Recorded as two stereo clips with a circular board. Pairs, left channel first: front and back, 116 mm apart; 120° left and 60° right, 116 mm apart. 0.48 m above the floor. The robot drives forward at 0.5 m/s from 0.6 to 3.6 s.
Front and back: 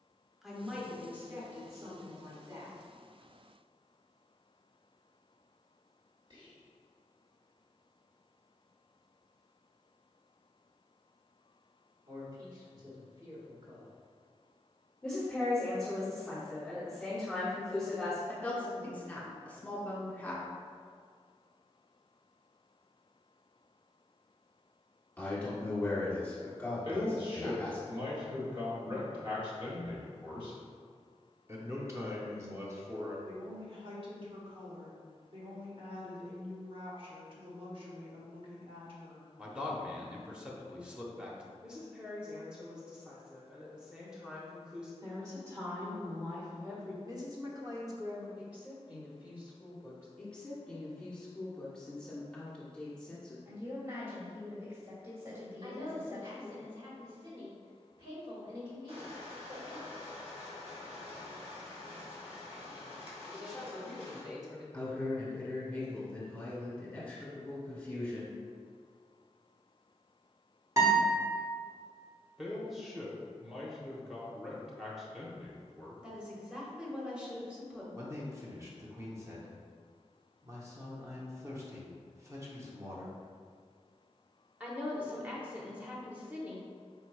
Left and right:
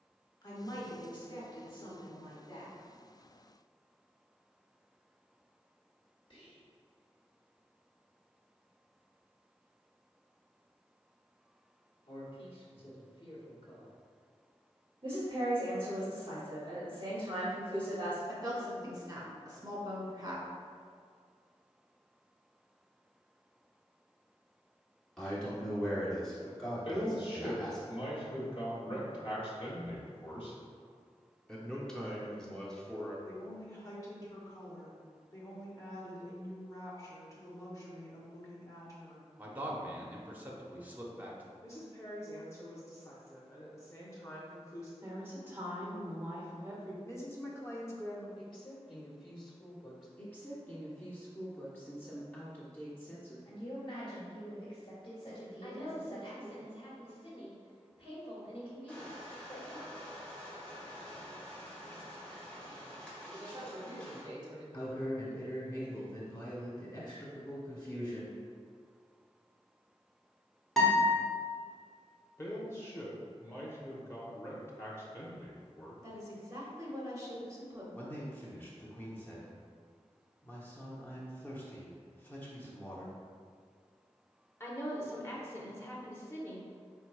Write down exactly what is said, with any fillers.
I might have expected something like that. Or peace with such a fearful color. Missus Perry's answer was decisive and at the same time conclusive as I felt something snap, a small bone perhaps. I don't know where it is, but God knows Bill it's Shipp fantastic. might have gotten wrecked accidentally, of course. At no time in his last four They only heightened her color. They only added a new rapture to the luxury of looking at her. My dog man imperceptibly slipped back to Missus Perry's answer was decisive and at the same time conclusive. There is a time in the life of every Missus McLean's grammar, excepting a few schoolbooks, excepting a few schoolbooks and some out-of-date census. And do you imagine he would have accepted such a beating I know as a that the substitute? accidents happened to Sydney. Painful and inconvenient, but come. The shots repeatedly dates are outer and inner mingled in violent, inextricable confusion. Bill's ship might have got wrecked accidentally, of course. That is exactly what I should have supposed. When they had finished, the queen said, "My son, I am thirsty. Fetch me some water." I know that some accident has happened to Sydney.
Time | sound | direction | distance
0.4 | a woman speaking | 95° left | 1.1 m
6.3 | whispering | 145° left | 1.6 m
12.1 | a man speaking | 135° left | 1.3 m
15.0 | a woman speaking | 85° right | 1.9 m
18.3 | a woman speaking | 60° right | 1.0 m
25.2 | a man speaking | 45° left | 1.4 m
26.8 | a man speaking | 145° left | 1.6 m
31.5 | a man speaking | 165° right | 0.7 m
33.3 | a woman speaking | 170° left | 1.2 m
39.4 | a man speaking | 110° right | 0.7 m
41.6 | a woman speaking | 110° left | 0.7 m
45.0 | a woman speaking | 125° right | 1.2 m
47.0 | a woman speaking | 165° left | 0.8 m
48.4 | a woman speaking | 110° left | 1.4 m
50.2 | a woman speaking | 75° left | 1.3 m
53.5 | a woman speaking | 135° left | 1.6 m
55.6 | a woman speaking | 145° left | 1.7 m
58.9 | crushing | 160° right | 1.5 m
63.2 | a man speaking | 95° right | 1.1 m
64.7 | a man speaking | 75° left | 1.5 m
70.8 | a guitar | 155° right | 1.1 m
72.4 | a man speaking | 100° left | 0.7 m
76.0 | a woman speaking | 105° right | 1.0 m
77.9 | a man speaking | 170° left | 0.8 m
84.6 | a woman speaking | 125° left | 0.8 m